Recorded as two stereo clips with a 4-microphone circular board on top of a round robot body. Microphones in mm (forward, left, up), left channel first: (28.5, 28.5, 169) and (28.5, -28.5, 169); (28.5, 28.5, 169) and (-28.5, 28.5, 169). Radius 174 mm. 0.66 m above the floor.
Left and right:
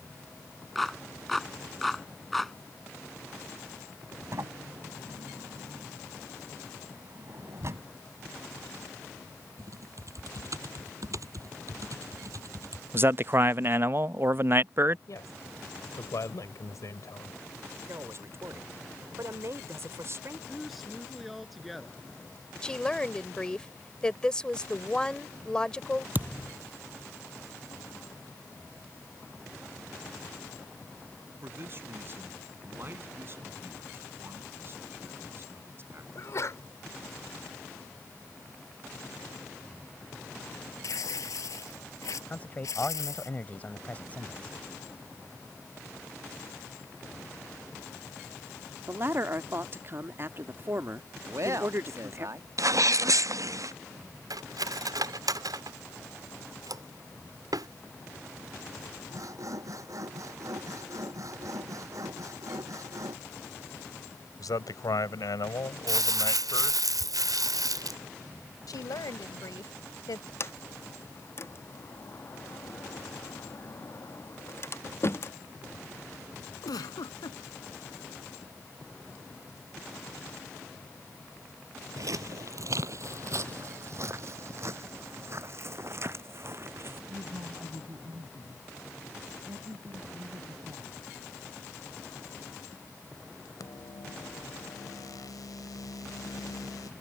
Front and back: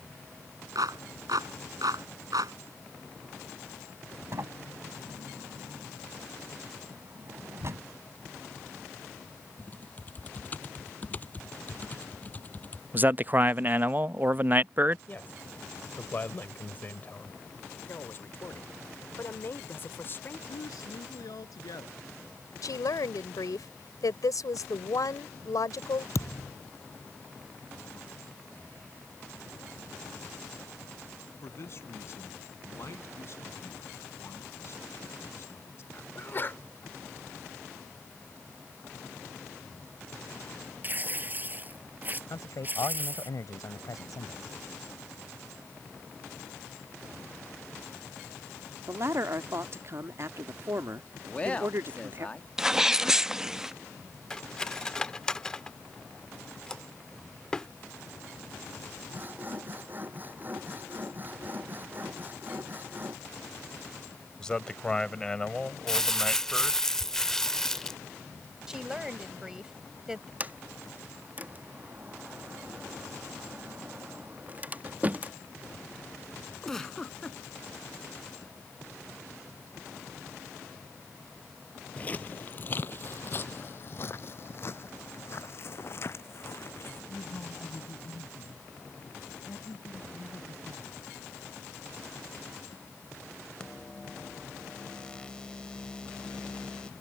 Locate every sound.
0.8 s a clap: straight behind
4.3 s a sliding door: 135° right
9.6 s typing on a keyboard: 60° right
12.9 s a man speaking: 130° right
15.1 s a woman speaking: 60° left
17.9 s a man speaking: 50° right
20.5 s a woman speaking: straight ahead
22.6 s a woman speaking: 15° left
26.1 s a thud: 35° right
31.4 s a man speaking: 40° right
36.1 s a sneeze: 55° left
40.8 s tearing paper: 125° left
42.3 s a man speaking: 25° left
48.9 s a man speaking: 140° right
51.3 s a man speaking: 65° right
52.6 s a sneeze: 100° right
54.3 s cutlery clinking: 75° right
59.1 s sawing: 120° right
64.4 s a man speaking: 80° left
65.9 s crumpling: 80° right
68.7 s a woman speaking: 105° left
70.4 s a sliding door: 125° left
76.6 s a giggle: 85° left
82.0 s footsteps: 70° right; by 87.0 s 45° right
87.1 s a woman speaking: 60° right
93.6 s a microwave: 75° left